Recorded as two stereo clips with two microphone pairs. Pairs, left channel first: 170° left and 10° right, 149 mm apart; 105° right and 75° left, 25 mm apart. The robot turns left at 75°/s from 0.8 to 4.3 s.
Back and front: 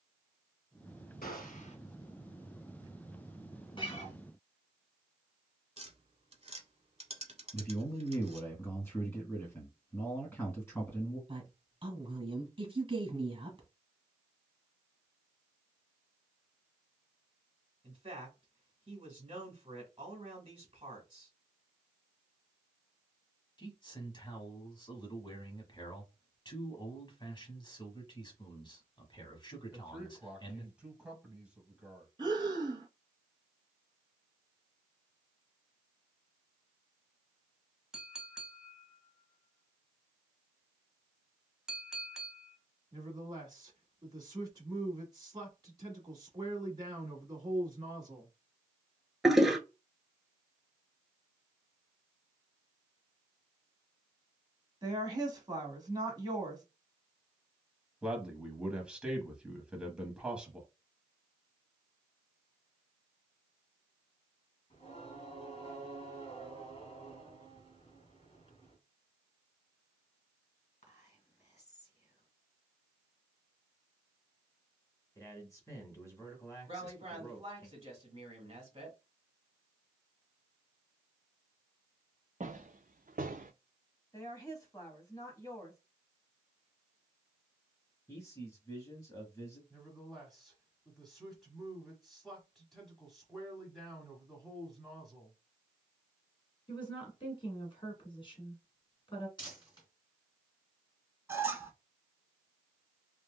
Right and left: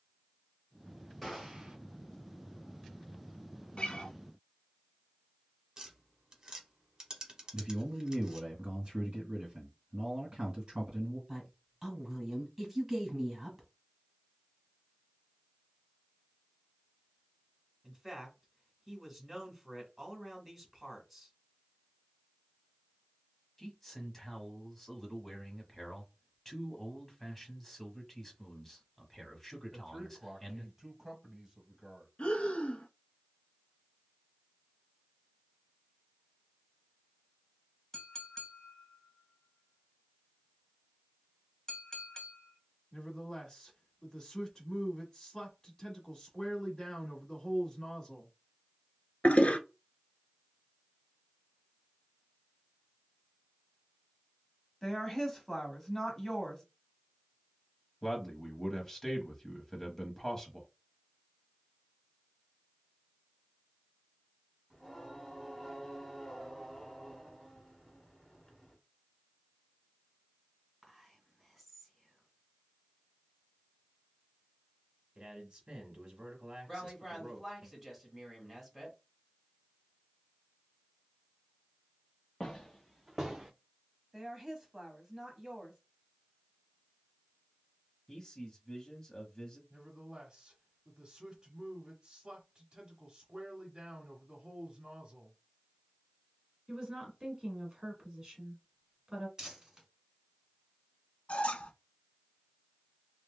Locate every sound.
1.2 s a gunshot: 165° left, 1.2 m; by 1.8 s 125° left, 1.2 m
3.8 s a guitar: 140° right, 0.6 m; by 4.1 s 165° right, 0.6 m
5.8 s tapping: 15° left, 0.9 m
7.5 s a man speaking: 100° left, 2.5 m
11.3 s a woman speaking: 5° left, 1.5 m
17.8 s a man speaking: 20° right, 1.4 m
23.6 s a man speaking: straight behind, 1.1 m
29.7 s a man speaking: 55° left, 1.7 m
32.2 s breathing: 70° right, 0.8 m
37.9 s a clink: 90° right, 0.8 m
42.9 s a man speaking: 60° right, 1.4 m
49.2 s a toilet flushing: 95° right, 0.6 m
54.8 s a woman speaking: 45° right, 1.3 m
58.0 s a man speaking: 80° right, 1.0 m
64.7 s singing: straight behind, 1.2 m
70.8 s whispering: 155° left, 2 m
75.2 s a man speaking: 110° left, 1.2 m
76.7 s a woman speaking: 20° right, 1.7 m
82.4 s footsteps: 40° right, 0.9 m; by 83.5 s 10° left, 0.7 m
84.1 s a woman speaking: 135° left, 1.1 m
88.1 s a man speaking: 155° right, 1.0 m
89.7 s a man speaking: 80° left, 1.0 m
96.7 s a woman speaking: 120° left, 1.7 m
99.4 s crumpling: 125° left, 2 m
101.3 s a squeak: 80° right, 0.5 m